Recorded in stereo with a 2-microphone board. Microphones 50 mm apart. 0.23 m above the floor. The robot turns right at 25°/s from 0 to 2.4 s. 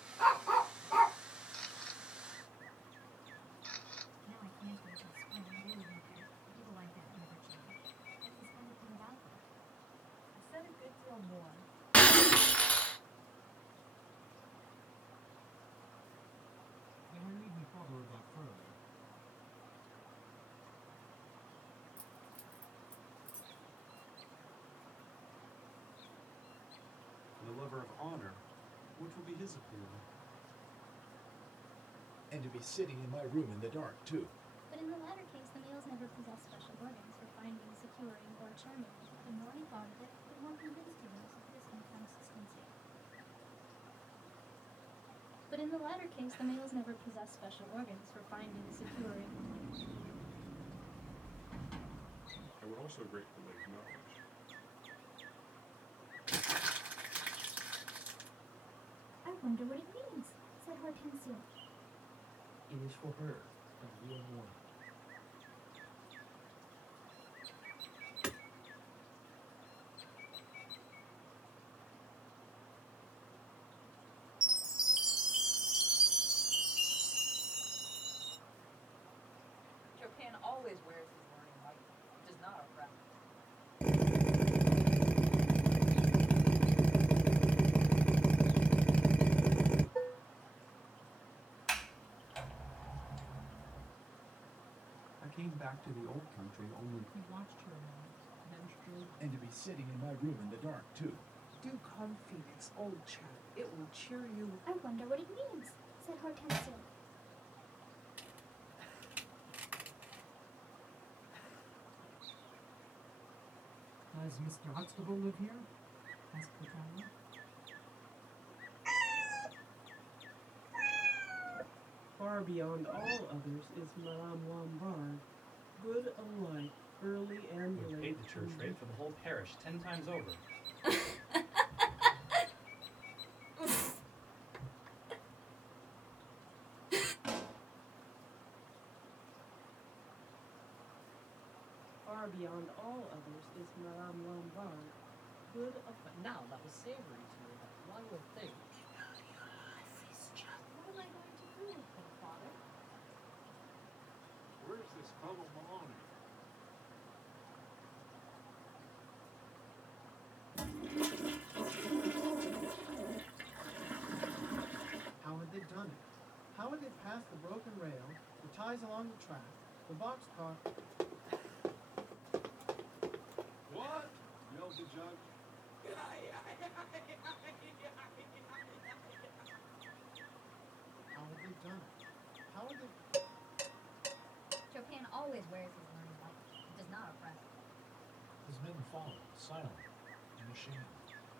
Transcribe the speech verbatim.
The lover of honor, which will be his approval. And to be sitting in my room in the dark, too. But in the latter case, the males never possess special organs for finding, securing, or charming. The more he thought of it, the more convinced he was of his inconsistency. But in the latter case, the males never possess special organs for finding, securing. I would also greatly like knowledge. I wonder what it means, said Hortensio. It is for her, a real woman. Japan always wears his learning white. It does not oppress. Came back to the old country only he watched her and then and to be sitting in my room in the dark too. Do come, Phoenix, old chap. It will cheer you. I wonder what it means, said Hortensio. Does Mister Huxtable live here? asked the traveler. Far beyond all others is Madame Lombard, good alike, early and late. We paid the church rate for the whole parish ten times over. Far beyond all others is Madame Lombard, good alike. Now that was savory to me. One would think. What am I going to do with them, Father? Where's this fellow Maloney? How had they done it? How had they passed the broken rail, the ties along the track, the boxcar? What? yelled the judge. How have they done it? How have they... Chopin always wears his learning white. It does not oppress. His men followed, silent and ashamed.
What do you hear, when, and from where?
0.2 s a dog barking: 25° left (ahead or behind), 1.5 m; by 1.2 s centre (ahead or behind), 1.5 m
1.5 s a camera shutter: 15° left (ahead or behind), 0.6 m; by 4.1 s 30° left (ahead or behind), 0.6 m
4.3 s a woman speaking: 50° right (ahead or behind), 1.7 m
10.3 s a woman speaking: 30° left (ahead or behind), 1.5 m
11.9 s breaking glass: 30° left (ahead or behind), 0.6 m
17.1 s a man speaking: 15° left (ahead or behind), 1.5 m
22.0 s keys jangling: 25° left (ahead or behind), 0.9 m
27.4 s a man speaking: 20° left (ahead or behind), 1.2 m
32.3 s a man speaking: 5° left (ahead or behind), 1.1 m
34.7 s a woman speaking: centre (ahead or behind), 1.0 m
39.2 s a woman speaking: 45° right (ahead or behind), 1.7 m
45.5 s a woman speaking: 20° left (ahead or behind), 1.0 m
48.3 s a sliding door: 15° left (ahead or behind), 1.7 m
52.6 s a man speaking: 25° left (ahead or behind), 1.8 m
56.3 s crumpling: 30° right (ahead or behind), 1.9 m
59.2 s a woman speaking: 45° right (ahead or behind), 1.9 m
62.7 s a man speaking: 35° right (ahead or behind), 1.7 m
68.2 s hammering: 15° right (ahead or behind), 1.7 m
74.4 s a chime: 15° right (ahead or behind), 0.8 m
80.0 s a woman speaking: 15° left (ahead or behind), 1.3 m
83.8 s a drill: 30° left (ahead or behind), 0.5 m
90.0 s dishes clattering: 15° left (ahead or behind), 0.8 m
91.7 s a sliding door: 5° left (ahead or behind), 0.6 m
95.2 s a man speaking: 20° right (ahead or behind), 1.2 m
97.1 s a woman speaking: 45° right (ahead or behind), 2.0 m
99.2 s a man speaking: 40° right (ahead or behind), 1.2 m
101.6 s a woman speaking: 5° left (ahead or behind), 1.1 m
104.7 s a woman speaking: centre (ahead or behind), 1.2 m
106.5 s knocking: 5° right (ahead or behind), 0.7 m
108.2 s a crack: 35° right (ahead or behind), 1.9 m
114.1 s a woman speaking: 40° right (ahead or behind), 1.8 m
118.8 s a cat meowing: centre (ahead or behind), 0.6 m
122.2 s a woman speaking: 40° right (ahead or behind), 1.3 m
127.7 s a man speaking: 5° right (ahead or behind), 1.7 m
130.8 s a giggle: 5° right (ahead or behind), 1.0 m
137.2 s a pop: 15° right (ahead or behind), 1.5 m
142.1 s a woman speaking: centre (ahead or behind), 1.0 m
146.0 s a man speaking: 15° right (ahead or behind), 1.0 m
148.7 s whispering: 25° right (ahead or behind), 1.5 m
150.7 s a woman speaking: 20° right (ahead or behind), 1.7 m
154.6 s a man speaking: 20° right (ahead or behind), 1.5 m
160.6 s a toilet flushing: 40° right (ahead or behind), 1.1 m
165.2 s a man speaking: 25° right (ahead or behind), 1.6 m
170.7 s running footsteps: 70° right (ahead or behind), 1.2 m; by 173.5 s 35° right (ahead or behind), 1.4 m
173.7 s a man speaking: 20° right (ahead or behind), 1.6 m
175.8 s laughter: 10° left (ahead or behind), 1.5 m
181.1 s a man speaking: 10° right (ahead or behind), 1.0 m
183.1 s dishes clattering: 55° right (ahead or behind), 1.6 m
184.7 s a woman speaking: 10° right (ahead or behind), 1.1 m
188.4 s a man speaking: centre (ahead or behind), 1.4 m